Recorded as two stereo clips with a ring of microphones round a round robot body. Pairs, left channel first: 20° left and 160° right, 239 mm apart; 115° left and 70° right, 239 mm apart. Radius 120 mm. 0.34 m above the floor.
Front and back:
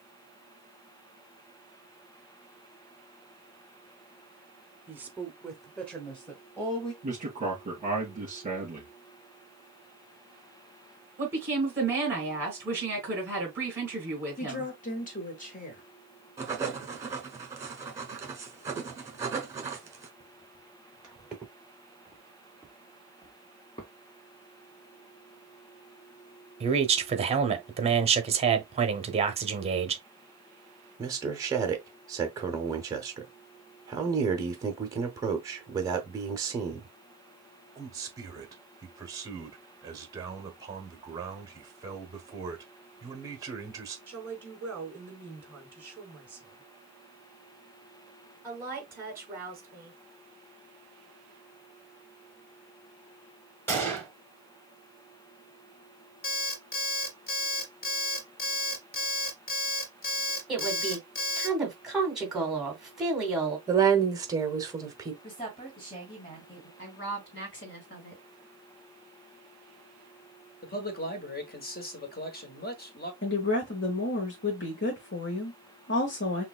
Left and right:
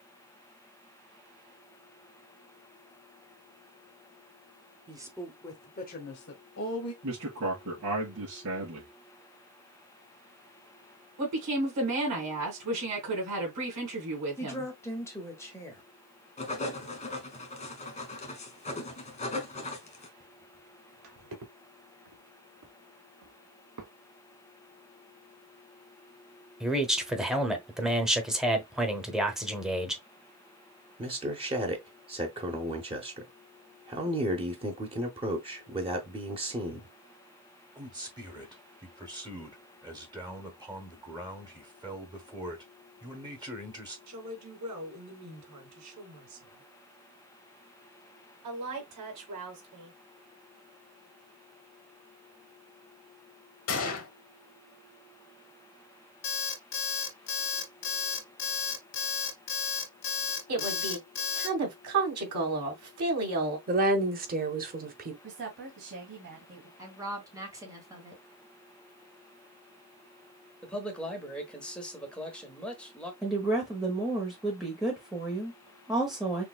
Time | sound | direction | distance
4.9 | a woman speaking | 90° right | 0.9 m
7.0 | a man speaking | 100° right | 3.5 m
11.2 | a woman speaking | 75° right | 3 m
14.4 | a woman speaking | 40° left | 1.4 m
16.4 | writing | 135° left | 1.5 m
20.2 | footsteps | 75° right | 3.5 m
26.6 | a man speaking | 150° right | 0.9 m
31.0 | a man speaking | 100° right | 0.9 m
37.8 | a man speaking | 110° right | 1.1 m
44.1 | a woman speaking | 75° right | 3.5 m
48.4 | a woman speaking | 80° right | 3.5 m
53.7 | a gunshot | 100° left | 1.4 m
56.2 | an alarm clock | 70° left | 2 m
60.5 | a woman speaking | 70° right | 2.5 m
63.7 | a woman speaking | 90° right | 1.1 m
65.2 | a woman speaking | 40° right | 2 m
66.8 | a woman speaking | 5° left | 1.9 m
70.6 | a man speaking | 30° left | 1.2 m
73.2 | a woman speaking | 20° left | 1.1 m